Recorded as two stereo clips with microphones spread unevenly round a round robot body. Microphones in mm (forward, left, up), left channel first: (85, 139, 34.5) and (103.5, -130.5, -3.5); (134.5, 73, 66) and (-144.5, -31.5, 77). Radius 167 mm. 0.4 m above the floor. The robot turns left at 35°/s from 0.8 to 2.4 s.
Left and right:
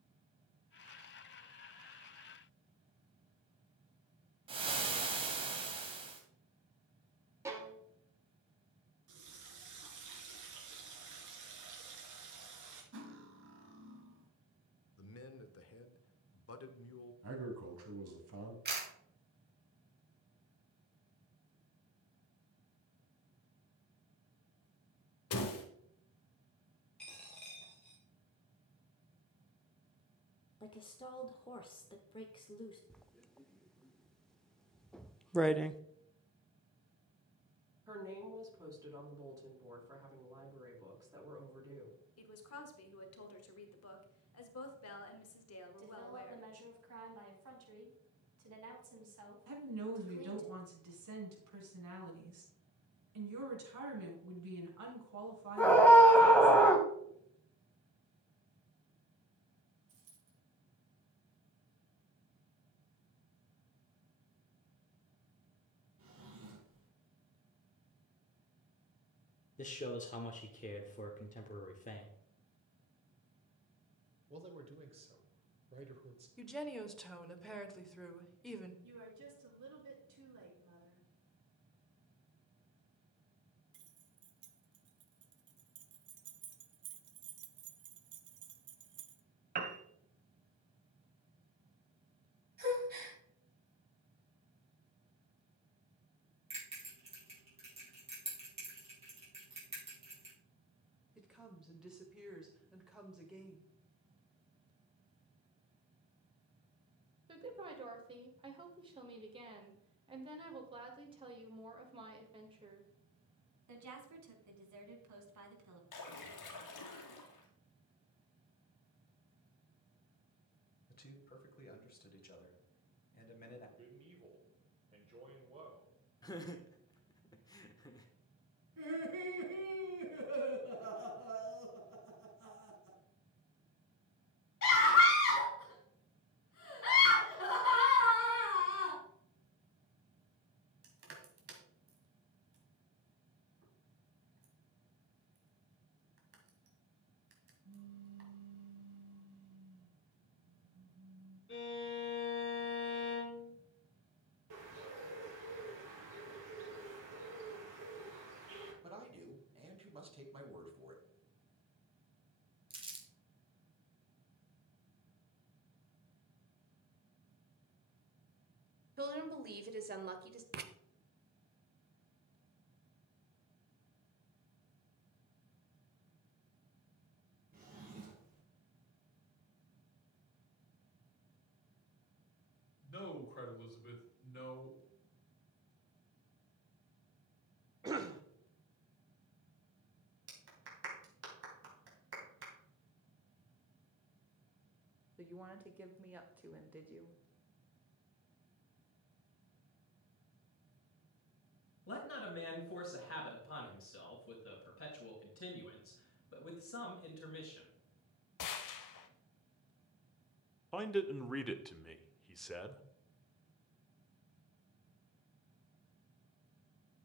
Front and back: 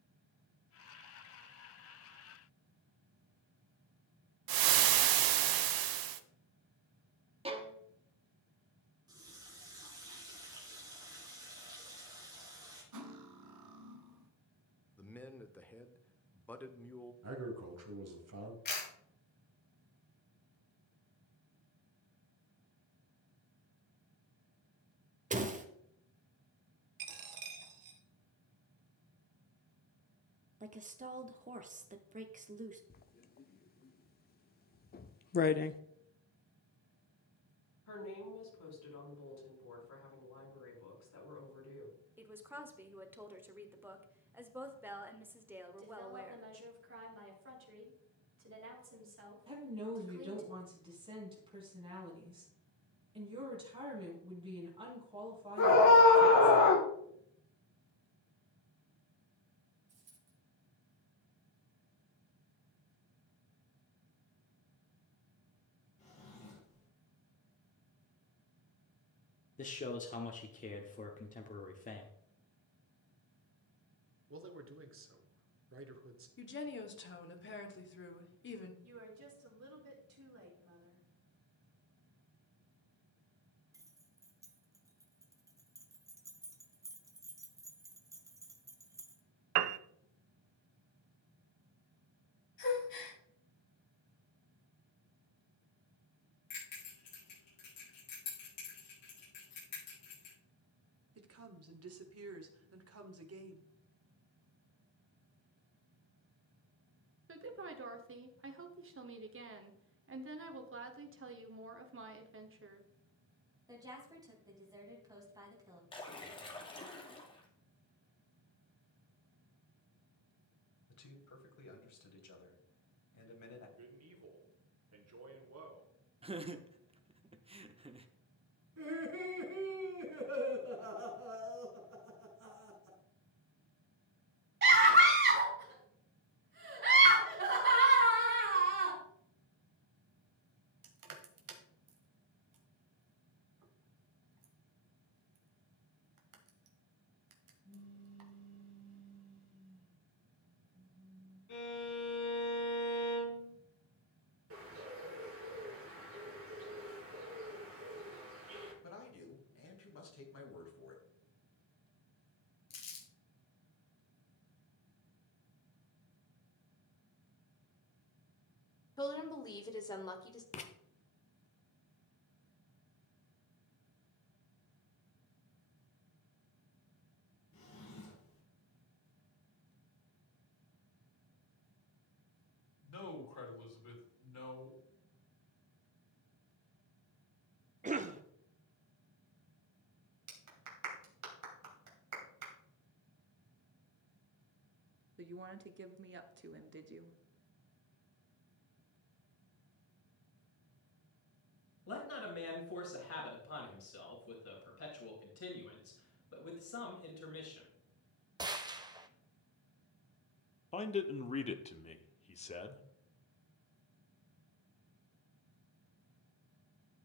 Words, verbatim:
The men at the head, butted mule. Agriculture was the found. Like a stalled horse that breaks loose. Writing. Her name was posted on the bulletin board for having library books that were overdue. It was Crosby who had told her to read the book, as both Belle and Missus Dale were to well aware. To fill out the measure of crime by effrontery, to denounce himself. Heaven knows we don't want to descend to personalities, and your retirement would be an unqualified. This shows how much he cared for contemporary fame. While they were doing so, Riderhood's... Eugenio's tone apparently threw, even... You are just a little bit too late, Mother. It comes and disappears and comes again. So goodbye, Dorothy. I hope we shall meet again, and then I will gladly tell you more of my adventure. So Jasper took the deserted post by the pillow. The two perfectly understood each other, and a minute after... Good and evil, and joy and woe. Must take my word for it. Children believe it is unlucky to... No, cried Elizabeth, no. So you wanted to give me up to him, did you? Let not a man force a habit upon himself with a perpetual continuance, but with some intermission. Find it and read it to me, he said.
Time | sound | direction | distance
4.5 | frying | 160° right | 0.7 m
7.5 | a violin | 120° right | 1.3 m
9.1 | a running tap | 80° right | 3.5 m
12.9 | cutlery clinking | 135° right | 1.4 m
15.0 | a man speaking | 100° left | 1.1 m
17.2 | a man speaking | 125° right | 2.5 m
18.6 | a camera shutter | 35° right | 4.5 m
25.3 | a door slam | 135° left | 1.3 m
27.0 | a dropped coin | straight behind | 1.5 m
30.6 | a woman speaking | 165° left | 1.0 m
32.9 | writing | 5° right | 0.6 m
37.9 | a woman speaking | 10° right | 6 m
42.2 | a woman speaking | 115° left | 1.7 m
45.8 | a woman speaking | 110° right | 3.5 m
49.5 | a woman speaking | 85° right | 4.5 m
55.6 | a scream | 5° left | 3 m
59.9 | a dropped coin | 105° right | 4 m
66.0 | a drawer | 50° right | 3.5 m
69.6 | a man speaking | 45° left | 1.1 m
74.3 | a man speaking | 135° right | 1.6 m
76.4 | a woman speaking | 5° right | 1.7 m
78.8 | a woman speaking | 120° right | 5 m
83.7 | keys jangling | 80° right | 0.9 m
89.5 | a piano | 150° right | 0.6 m
92.6 | a gasp | 30° right | 7 m
96.5 | a bell | 20° right | 7 m
101.2 | a woman speaking | 165° right | 1.6 m
107.3 | a woman speaking | 140° right | 1.6 m
113.7 | a woman speaking | 80° right | 3.5 m
115.9 | a splash | 95° left | 2.5 m
120.9 | a man speaking | 35° left | 3 m
123.8 | a man speaking | 145° right | 2 m
126.2 | laughter | 165° left | 0.9 m
128.8 | laughter | 125° right | 5 m
134.6 | a scream | 150° left | 4 m
140.8 | crushing | 140° right | 1.7 m
147.7 | a pop | 100° right | 4.5 m
151.5 | a violin | 45° left | 4.5 m
154.5 | a bird | 110° right | 4 m
158.8 | a man speaking | 20° right | 3 m
162.7 | crumpling | 15° right | 2.5 m
169.0 | a woman speaking | 50° right | 1.7 m
170.5 | writing | 45° right | 0.9 m
177.5 | a drawer | 30° right | 4 m
182.8 | a man speaking | 40° left | 4.5 m
187.8 | a cough | 125° right | 0.9 m
190.3 | a clap | 130° right | 2.5 m
195.2 | a woman speaking | 155° right | 1.1 m
201.9 | a man speaking | 55° left | 3 m
208.4 | a gunshot | 125° left | 0.8 m
210.7 | a man speaking | 10° right | 1.0 m